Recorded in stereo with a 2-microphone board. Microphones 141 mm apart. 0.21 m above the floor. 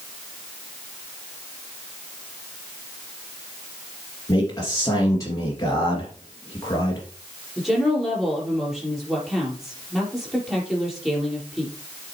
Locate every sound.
4.3 s a man speaking: 25° left (ahead or behind), 3 m
7.6 s a woman speaking: centre (ahead or behind), 5.5 m